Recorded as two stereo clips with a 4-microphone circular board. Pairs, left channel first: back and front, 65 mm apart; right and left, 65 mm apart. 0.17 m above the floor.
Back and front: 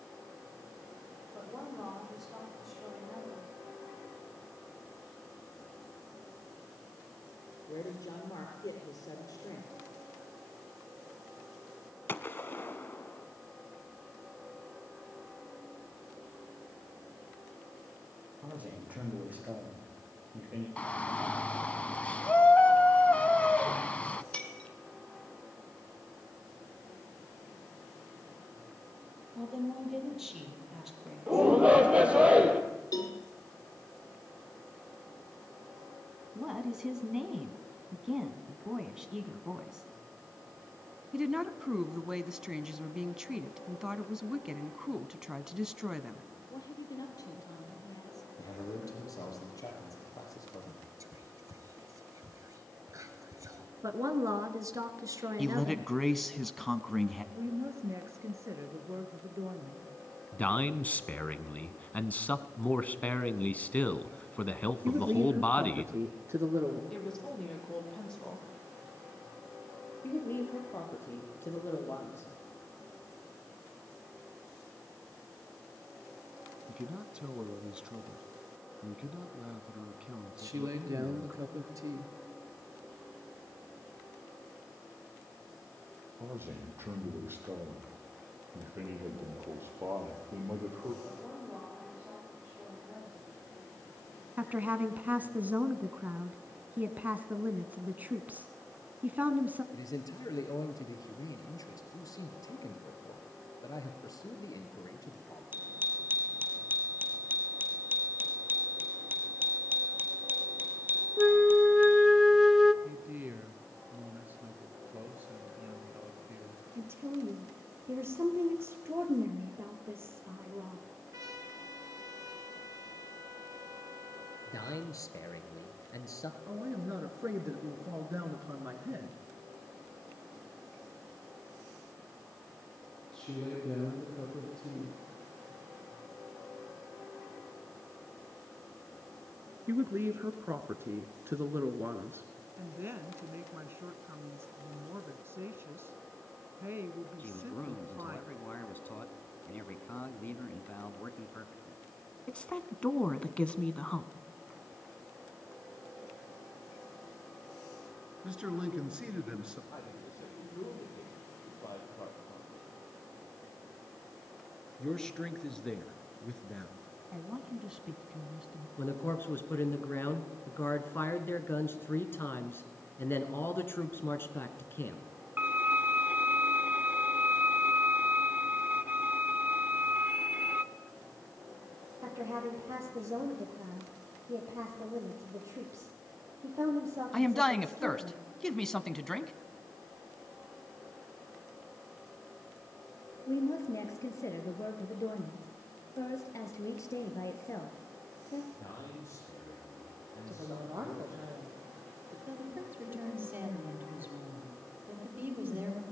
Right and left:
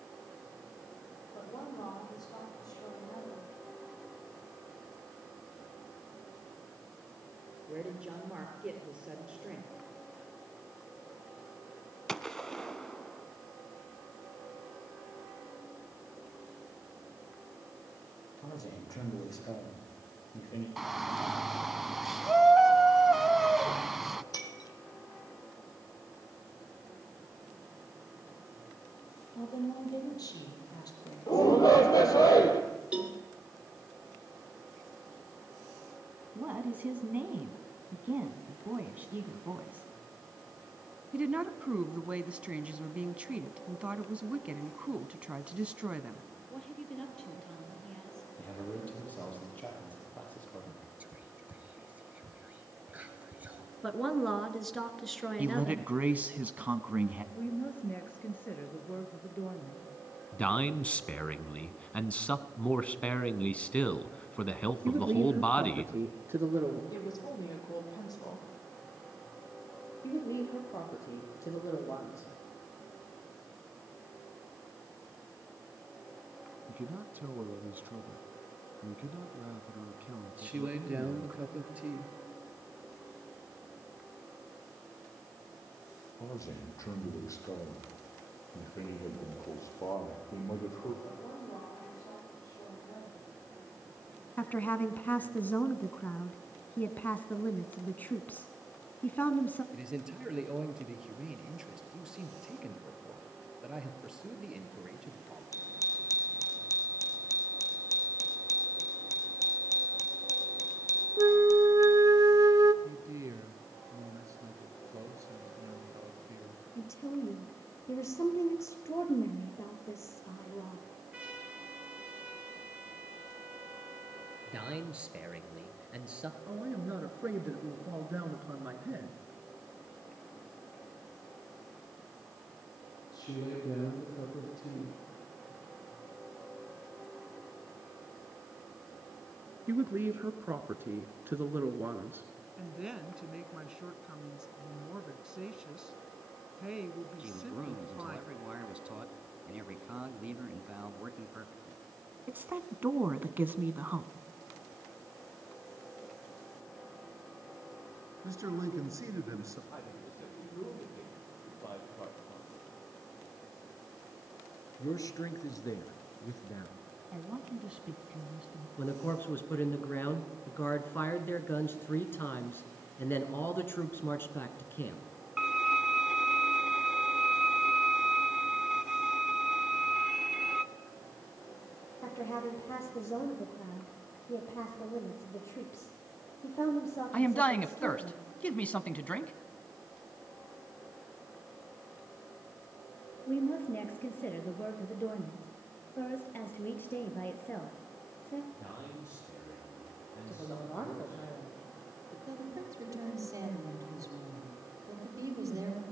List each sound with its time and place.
1.3 s a woman speaking: 90° right, 8.5 m
7.7 s a man speaking: 165° left, 4 m
12.1 s a gunshot: 165° right, 0.8 m
18.4 s a man speaking: 65° right, 7.5 m
20.8 s a shout: 170° left, 1.1 m
24.3 s breaking glass: 105° right, 2.5 m
29.4 s a woman speaking: 85° right, 5.5 m
31.3 s a shout: 70° right, 4 m
32.9 s a cowbell: 165° left, 3.5 m
36.4 s a woman speaking: 70° left, 1.7 m
41.1 s a woman speaking: 60° left, 1.0 m
46.5 s a woman speaking: 170° right, 4 m
48.4 s a man speaking: 155° right, 6 m
51.0 s whispering: 25° left, 3 m
53.8 s a woman speaking: 5° right, 2 m
55.4 s a man speaking: 95° left, 1.1 m
57.3 s a woman speaking: 35° right, 3 m
60.3 s a man speaking: 140° right, 1.2 m
64.8 s a woman speaking: 45° left, 3 m
66.9 s a woman speaking: 100° right, 6 m
70.0 s a woman speaking: 125° right, 5.5 m
76.7 s a man speaking: 65° left, 1.2 m
80.4 s a woman speaking: 25° left, 3.5 m
86.2 s a man speaking: 50° right, 5 m
91.0 s a woman speaking: 80° right, 9 m
94.4 s a woman speaking: 45° right, 1.3 m
99.7 s a man speaking: 170° left, 2.5 m
105.5 s a bicycle bell: 60° right, 3 m
111.2 s a flute: 85° left, 0.8 m
112.8 s a man speaking: 60° left, 3 m
116.8 s a woman speaking: 50° right, 3 m
121.1 s a trumpet: 20° left, 3.5 m
124.5 s a man speaking: 160° left, 2.5 m
126.5 s a man speaking: 30° left, 3 m
133.1 s a woman speaking: 100° right, 5 m
139.7 s a woman speaking: 40° left, 1.7 m
142.6 s a woman speaking: 15° left, 1.2 m
147.2 s a man speaking: 145° left, 1.3 m
152.3 s a woman speaking: 125° left, 1.3 m
158.2 s a man speaking: 75° left, 2.5 m
159.7 s a man speaking: 140° right, 6 m
164.8 s a man speaking: 100° right, 2 m
167.1 s a man speaking: 55° left, 1.7 m
168.8 s a man speaking: 135° right, 2.5 m
175.4 s a violin: 15° left, 0.9 m
182.0 s a woman speaking: 45° right, 5.5 m
187.1 s a man speaking: 110° right, 1.0 m
193.3 s a woman speaking: 145° right, 3.5 m
198.5 s a man speaking: 135° right, 8 m
200.3 s a woman speaking: 25° right, 6 m
202.3 s a woman speaking: 55° left, 5 m